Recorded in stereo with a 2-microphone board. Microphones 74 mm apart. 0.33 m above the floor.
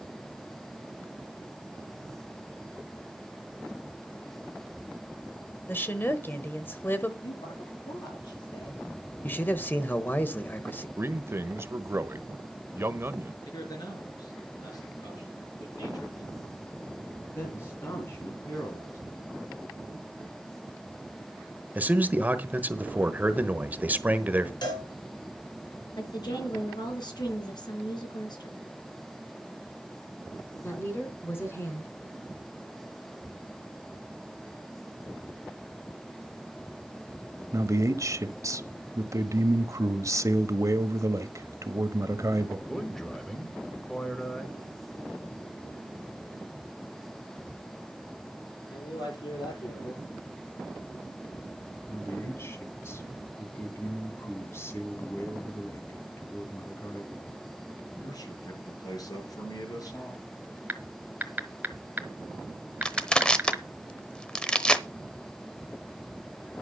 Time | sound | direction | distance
5.7 | a woman speaking | 30° left (ahead or behind) | 1.3 m
7.2 | a woman speaking | 80° left | 8 m
9.2 | a man speaking | 25° left (ahead or behind) | 1.1 m
11.0 | a man speaking | 35° right (ahead or behind) | 0.9 m
13.4 | a man speaking | 60° left (ahead or behind) | 5.5 m
17.4 | a man speaking | 40° left (ahead or behind) | 3 m
21.8 | a man speaking | 25° right (ahead or behind) | 1.1 m
24.6 | a cowbell | 70° left (ahead or behind) | 3.5 m
26.0 | a woman speaking | 75° left (ahead or behind) | 3.5 m
30.6 | a woman speaking | 35° left (ahead or behind) | 4.5 m
37.5 | a man speaking | 45° right (ahead or behind) | 1.2 m
42.7 | a man speaking | 5° left (ahead or behind) | 1.6 m
48.7 | a man speaking | 80° left | 8.5 m
51.9 | a man speaking | 35° left (ahead or behind) | 3 m
58.0 | a man speaking | 60° left (ahead or behind) | 5.5 m
60.7 | typing on a keyboard | 25° right (ahead or behind) | 1.3 m
62.8 | crushing | 10° left (ahead or behind) | 0.9 m